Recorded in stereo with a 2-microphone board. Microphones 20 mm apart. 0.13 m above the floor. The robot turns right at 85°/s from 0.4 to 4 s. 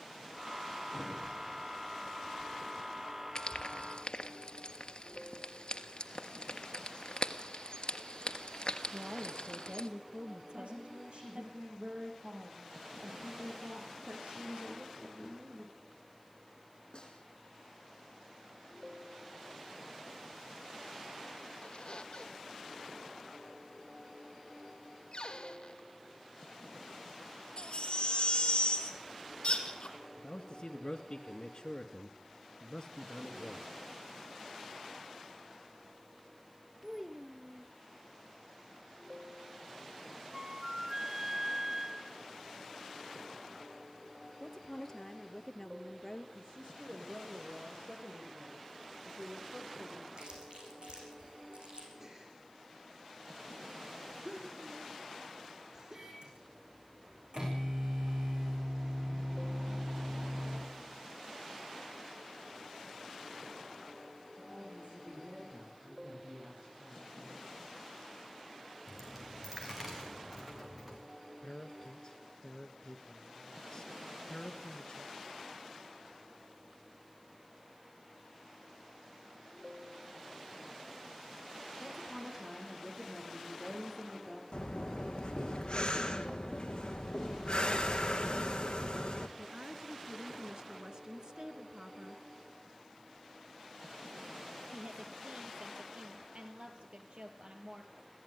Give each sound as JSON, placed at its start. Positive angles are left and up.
{"t": 3.4, "sound": "frying", "side_deg": 40, "distance_m": 1.4}
{"t": 8.9, "sound": "a woman speaking", "side_deg": -70, "distance_m": 3.5}
{"t": 10.5, "sound": "a woman speaking", "side_deg": -80, "distance_m": 8.0}
{"t": 16.9, "sound": "a snare drum", "side_deg": 50, "distance_m": 6.0}
{"t": 21.6, "sound": "a squeak", "side_deg": 55, "distance_m": 1.6}
{"t": 27.6, "sound": "a baby crying", "side_deg": 50, "distance_m": 3.5}
{"t": 30.2, "sound": "a man speaking", "side_deg": 40, "distance_m": 1.9}
{"t": 36.8, "sound": "a child speaking", "side_deg": -5, "distance_m": 1.8}
{"t": 40.3, "sound": "a flute", "side_deg": -30, "distance_m": 1.5}
{"t": 44.4, "sound": "a woman speaking", "side_deg": 20, "distance_m": 2.0}
{"t": 46.4, "sound": "a woman speaking", "side_deg": -60, "distance_m": 5.5}
{"t": 50.2, "sound": "chewing", "side_deg": -65, "distance_m": 7.5}
{"t": 52.0, "sound": "a gasp", "side_deg": -35, "distance_m": 7.0}
{"t": 56.0, "sound": "a microwave", "side_deg": -60, "distance_m": 9.0}
{"t": 64.4, "sound": "a woman speaking", "side_deg": -80, "distance_m": 9.5}
{"t": 68.9, "sound": "a dropped coin", "side_deg": -15, "distance_m": 5.5}
{"t": 71.4, "sound": "a man speaking", "side_deg": 45, "distance_m": 1.4}
{"t": 81.8, "sound": "a woman speaking", "side_deg": -10, "distance_m": 6.5}
{"t": 84.5, "sound": "breathing", "side_deg": 50, "distance_m": 2.0}
{"t": 89.4, "sound": "a woman speaking", "side_deg": -40, "distance_m": 1.7}
{"t": 94.7, "sound": "a woman speaking", "side_deg": -70, "distance_m": 4.0}